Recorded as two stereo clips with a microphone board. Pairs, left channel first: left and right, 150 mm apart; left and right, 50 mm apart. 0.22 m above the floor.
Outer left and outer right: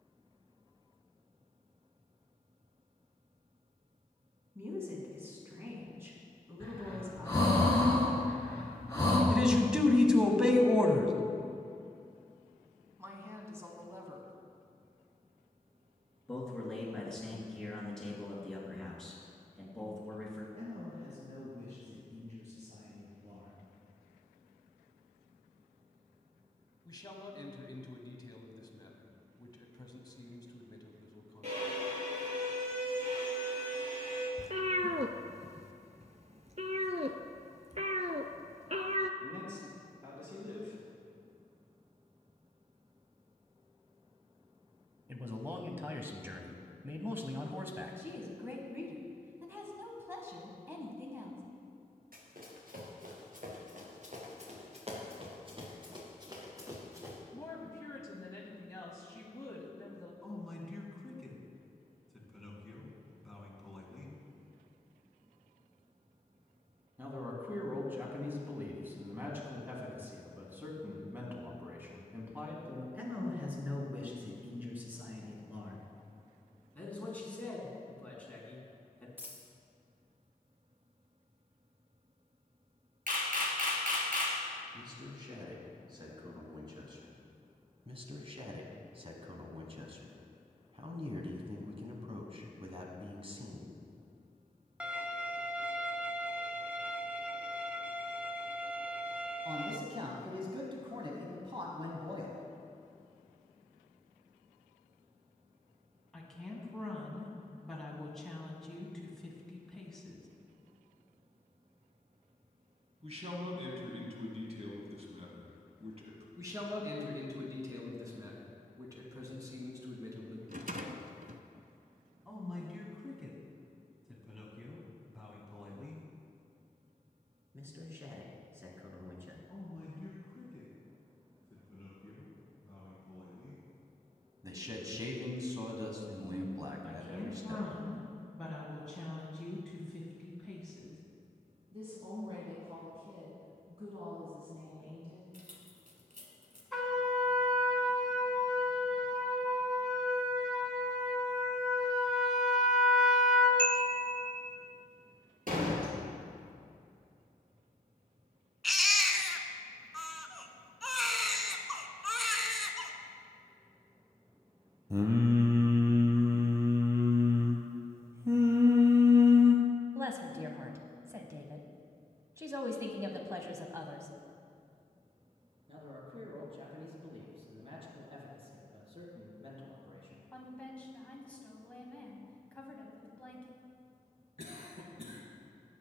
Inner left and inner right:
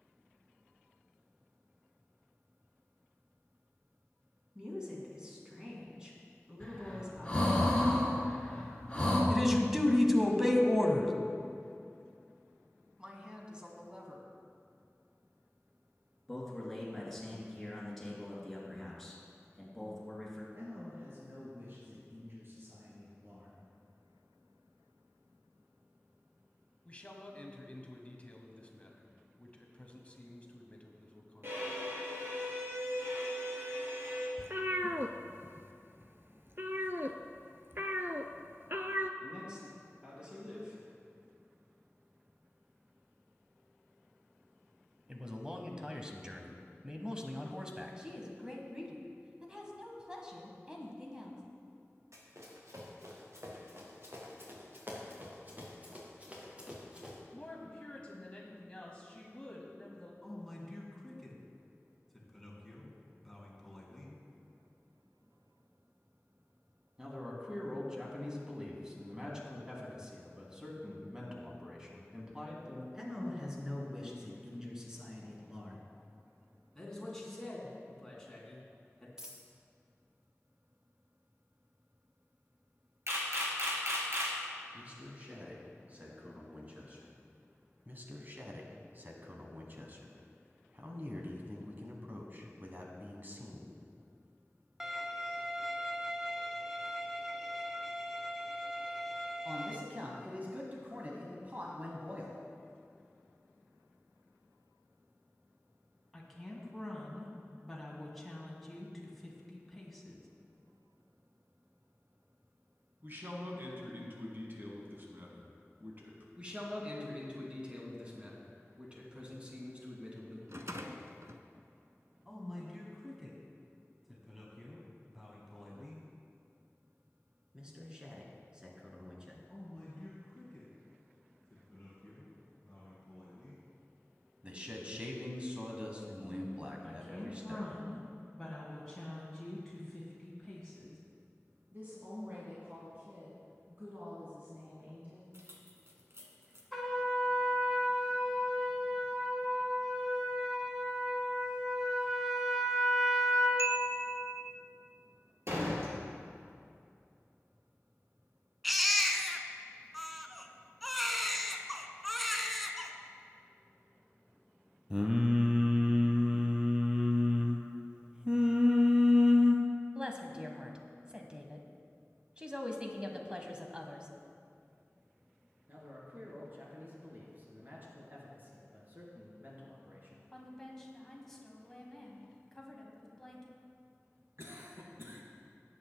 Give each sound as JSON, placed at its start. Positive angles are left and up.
{"t": 4.5, "sound": "a woman speaking", "side_deg": -15, "distance_m": 2.5}
{"t": 6.6, "sound": "breathing", "side_deg": 20, "distance_m": 3.0}
{"t": 9.3, "sound": "a man speaking", "side_deg": -5, "distance_m": 1.1}
{"t": 13.0, "sound": "a woman speaking", "side_deg": -20, "distance_m": 1.5}
{"t": 16.3, "sound": "a man speaking", "side_deg": 5, "distance_m": 3.0}
{"t": 20.5, "sound": "a man speaking", "side_deg": -50, "distance_m": 3.5}
{"t": 26.9, "sound": "a man speaking", "side_deg": 25, "distance_m": 1.1}
{"t": 31.4, "sound": "a violin", "side_deg": -50, "distance_m": 3.5}
{"t": 34.4, "sound": "a cat meowing", "side_deg": -50, "distance_m": 0.5}
{"t": 39.2, "sound": "a man speaking", "side_deg": -15, "distance_m": 4.0}
{"t": 45.1, "sound": "a man speaking", "side_deg": -15, "distance_m": 1.0}
{"t": 48.0, "sound": "a woman speaking", "side_deg": -15, "distance_m": 1.4}
{"t": 52.1, "sound": "running footsteps", "side_deg": -75, "distance_m": 3.0}
{"t": 57.3, "sound": "a woman speaking", "side_deg": 20, "distance_m": 1.1}
{"t": 60.2, "sound": "a man speaking", "side_deg": 0, "distance_m": 2.5}
{"t": 67.0, "sound": "a man speaking", "side_deg": -15, "distance_m": 2.0}
{"t": 72.9, "sound": "a man speaking", "side_deg": -10, "distance_m": 2.5}
{"t": 76.8, "sound": "a man speaking", "side_deg": 10, "distance_m": 2.5}
{"t": 79.2, "sound": "a dropped coin", "side_deg": -15, "distance_m": 2.0}
{"t": 83.1, "sound": "a camera shutter", "side_deg": -65, "distance_m": 2.5}
{"t": 84.7, "sound": "a man speaking", "side_deg": -30, "distance_m": 2.5}
{"t": 87.8, "sound": "a man speaking", "side_deg": -40, "distance_m": 1.4}
{"t": 94.8, "sound": "a violin", "side_deg": -10, "distance_m": 0.6}
{"t": 99.5, "sound": "a man speaking", "side_deg": -35, "distance_m": 1.2}
{"t": 106.1, "sound": "a woman speaking", "side_deg": 5, "distance_m": 1.9}
{"t": 113.0, "sound": "a man speaking", "side_deg": -45, "distance_m": 1.8}
{"t": 116.4, "sound": "a man speaking", "side_deg": -20, "distance_m": 2.0}
{"t": 120.5, "sound": "a rattle", "side_deg": -70, "distance_m": 0.7}
{"t": 122.2, "sound": "a man speaking", "side_deg": -5, "distance_m": 1.4}
{"t": 127.5, "sound": "a man speaking", "side_deg": -15, "distance_m": 2.0}
{"t": 129.5, "sound": "a man speaking", "side_deg": 20, "distance_m": 2.5}
{"t": 134.4, "sound": "a man speaking", "side_deg": -25, "distance_m": 1.3}
{"t": 136.8, "sound": "a woman speaking", "side_deg": 5, "distance_m": 2.0}
{"t": 141.7, "sound": "a woman speaking", "side_deg": -40, "distance_m": 1.7}
{"t": 145.3, "sound": "keys jangling", "side_deg": -60, "distance_m": 1.4}
{"t": 146.7, "sound": "a trumpet", "side_deg": 0, "distance_m": 2.0}
{"t": 153.6, "sound": "a chime", "side_deg": -55, "distance_m": 0.6}
{"t": 155.5, "sound": "a door slam", "side_deg": -65, "distance_m": 3.0}
{"t": 158.6, "sound": "a baby crying", "side_deg": 0, "distance_m": 0.8}
{"t": 164.9, "sound": "singing", "side_deg": -20, "distance_m": 0.9}
{"t": 169.9, "sound": "a woman speaking", "side_deg": -20, "distance_m": 1.0}
{"t": 175.7, "sound": "a man speaking", "side_deg": -40, "distance_m": 2.5}
{"t": 180.3, "sound": "a woman speaking", "side_deg": 10, "distance_m": 1.5}
{"t": 184.4, "sound": "a cough", "side_deg": -55, "distance_m": 2.5}